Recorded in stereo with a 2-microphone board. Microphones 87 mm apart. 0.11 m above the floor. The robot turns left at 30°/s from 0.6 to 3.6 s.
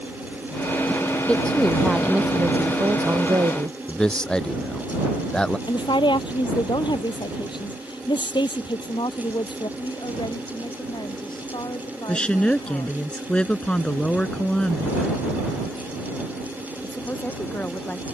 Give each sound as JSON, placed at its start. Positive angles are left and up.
{"t": 1.3, "sound": "a woman speaking", "azimuth_deg": 15}
{"t": 3.9, "sound": "a man speaking", "side_deg": 10}
{"t": 5.7, "sound": "a woman speaking", "side_deg": 65}
{"t": 9.8, "sound": "a woman speaking", "side_deg": 60}
{"t": 12.1, "sound": "a woman speaking", "side_deg": 15}
{"t": 16.8, "sound": "a woman speaking", "side_deg": 20}